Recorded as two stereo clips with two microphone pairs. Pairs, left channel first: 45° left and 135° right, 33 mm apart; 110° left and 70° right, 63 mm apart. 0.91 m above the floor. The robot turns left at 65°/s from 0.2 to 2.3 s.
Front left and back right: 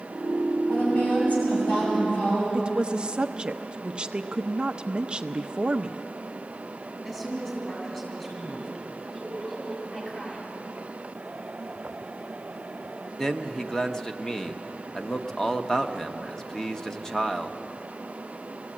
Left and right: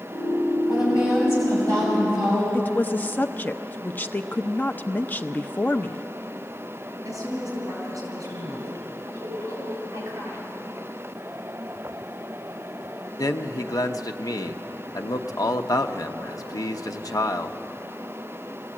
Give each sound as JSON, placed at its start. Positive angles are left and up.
{"t": 0.7, "sound": "a woman speaking", "azimuth_deg": 105, "distance_m": 6.0}
{"t": 2.5, "sound": "a woman speaking", "azimuth_deg": 170, "distance_m": 0.6}
{"t": 7.0, "sound": "a woman speaking", "azimuth_deg": -40, "distance_m": 8.0}
{"t": 9.0, "sound": "a woman speaking", "azimuth_deg": -25, "distance_m": 7.5}
{"t": 13.2, "sound": "a man speaking", "azimuth_deg": 110, "distance_m": 0.9}